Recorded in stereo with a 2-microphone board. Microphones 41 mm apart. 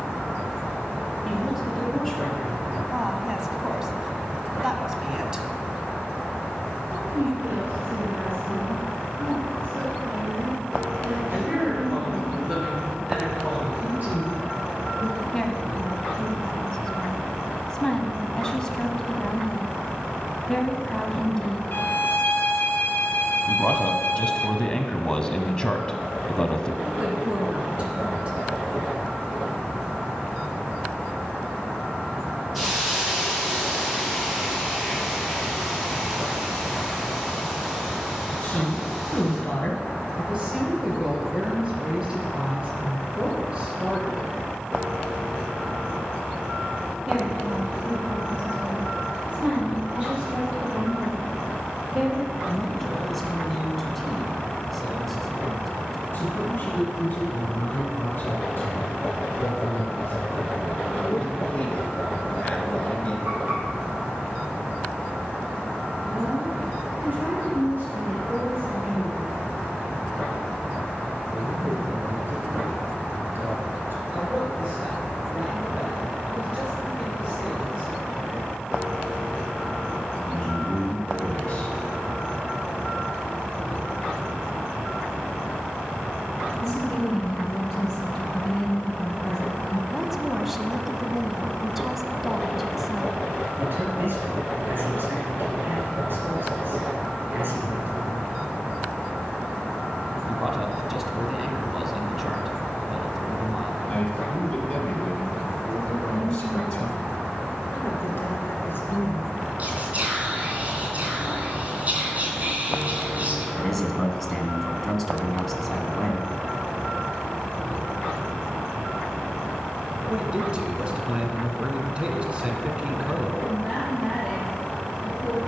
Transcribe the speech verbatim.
He wants the demonstrator. Ah, yes, of course. That must be it. And here, um, looking at um, YouTube. Here, this is one. Smiling as she stroked the brown head. Very proud indeed. He brought up just where the anchor was in the chart, about a third. Good boy, Soon dark, at the sound of the goal, Ernest raised his eyes and both started. Very proud, replied Missus Webb, smiling as she stroked the brown head. Very Anita is coming in to tea, said Missus Bennet. Suppose you would visit your nine bars of tea, Doctor Lawrence. Would you believe it? Madeline in. Well, contracted nurse by the fourth century. I wrote this out, rang the bell, and was just beginning to say to the secretary, "Use a rude voice." Possibly Lena looked as if to put in her present, and once more she lifted the window and tossed the dog to the sun. He took this view as he inspected the anatomy of his horses, as he went along. He brought up just where the anchor was in the chart, about a third of a mile. I threw the belly wagon in a corner of Street Town. How the devil that was doing? This is Murphy standing before the drugstore on the opposite side of the way. What he did do was to find enough Ernie potatoes to send fifteen carloads. Oh, mathematics. A poor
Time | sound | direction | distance
1.2 | a woman speaking | 10° right (ahead or behind) | 4 m
2.9 | a woman speaking | 15° right (ahead or behind) | 1.3 m
6.9 | a woman speaking | 55° right (ahead or behind) | 3 m
11.3 | a woman speaking | 15° right (ahead or behind) | 3.5 m
13.8 | a woman speaking | 40° right (ahead or behind) | 4 m
15.3 | a woman speaking | 15° left (ahead or behind) | 1.1 m
21.7 | a violin | 50° left (ahead or behind) | 1.0 m
23.5 | a man speaking | 20° left (ahead or behind) | 1.0 m
26.8 | a woman speaking | 30° right (ahead or behind) | 2.5 m
32.5 | a hiss | 5° right (ahead or behind) | 4 m
38.4 | a woman speaking | 25° left (ahead or behind) | 1.5 m
40.2 | a woman speaking | 25° right (ahead or behind) | 4 m
47.1 | a woman speaking | 25° right (ahead or behind) | 5 m
52.5 | a man speaking | centre (ahead or behind) | 2 m
56.1 | a man speaking | 45° left (ahead or behind) | 2.5 m
60.9 | a man speaking | 25° left (ahead or behind) | 3 m
63.2 | frying | 55° right (ahead or behind) | 5.5 m
66.0 | a woman speaking | 50° right (ahead or behind) | 5 m
71.3 | a man speaking | 55° right (ahead or behind) | 3.5 m
74.1 | a man speaking | 25° right (ahead or behind) | 4 m
80.2 | a man speaking | 20° left (ahead or behind) | 4 m
86.5 | a woman speaking | 5° left (ahead or behind) | 4 m
89.9 | a woman speaking | 5° right (ahead or behind) | 1.0 m
93.6 | a man speaking | 55° right (ahead or behind) | 3 m
100.3 | a man speaking | 10° right (ahead or behind) | 1.2 m
103.8 | a man speaking | 20° left (ahead or behind) | 1.5 m
105.9 | a woman speaking | 60° left (ahead or behind) | 2 m
109.6 | whispering | 35° right (ahead or behind) | 2.5 m
113.6 | a man speaking | 5° left (ahead or behind) | 1.5 m
120.0 | a man speaking | 25° right (ahead or behind) | 1.6 m
123.4 | a woman speaking | 15° right (ahead or behind) | 4 m